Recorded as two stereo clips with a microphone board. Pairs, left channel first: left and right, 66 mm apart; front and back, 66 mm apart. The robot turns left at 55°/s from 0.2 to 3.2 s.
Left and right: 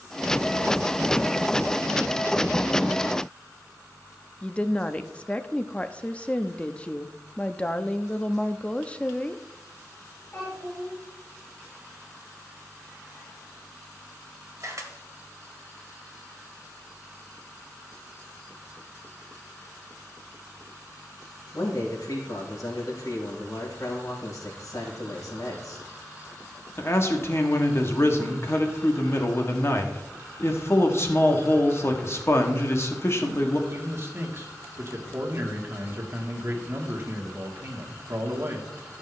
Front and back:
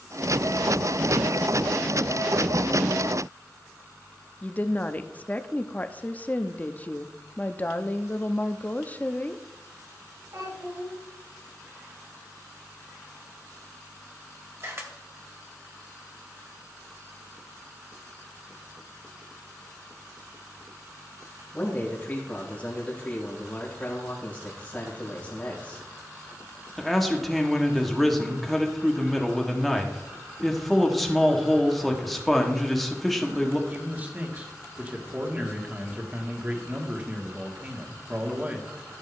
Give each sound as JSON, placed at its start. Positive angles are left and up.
{"t": 4.4, "sound": "a woman speaking", "azimuth_deg": 40, "distance_m": 0.6}
{"t": 10.3, "sound": "a child speaking", "azimuth_deg": 150, "distance_m": 5.5}
{"t": 14.6, "sound": "a camera shutter", "azimuth_deg": -130, "distance_m": 1.7}
{"t": 21.5, "sound": "a man speaking", "azimuth_deg": 70, "distance_m": 4.5}
{"t": 26.8, "sound": "a man speaking", "azimuth_deg": 90, "distance_m": 1.3}
{"t": 33.7, "sound": "a man speaking", "azimuth_deg": -120, "distance_m": 1.7}